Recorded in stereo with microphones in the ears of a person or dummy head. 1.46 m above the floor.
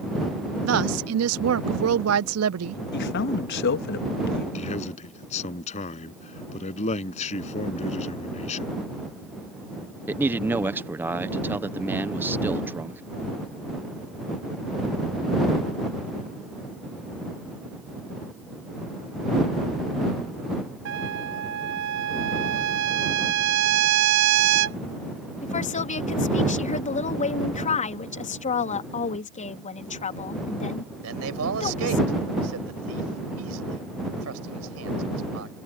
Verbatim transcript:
Thus, in this work of worldwide celebrity, he found himself in a... He hesitated some time, but at length she formed a determination. It needed no expert eye to tell that the man was still drunk. Before Sylvia could speak, she heard the little wailing cry, which Estralla always gave when in trouble, and then... Then they've all escaped, said the thief, easily, thrusting his hands in his pockets.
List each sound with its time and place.
0.6 s a woman speaking: 85° right
2.9 s a man speaking: 60° left (ahead or behind)
4.5 s a man speaking: 35° left (ahead or behind)
10.1 s a man speaking: 15° right (ahead or behind)
20.9 s a trumpet: 60° right (ahead or behind)
25.4 s a woman speaking: 40° left (ahead or behind)
31.0 s a man speaking: 85° right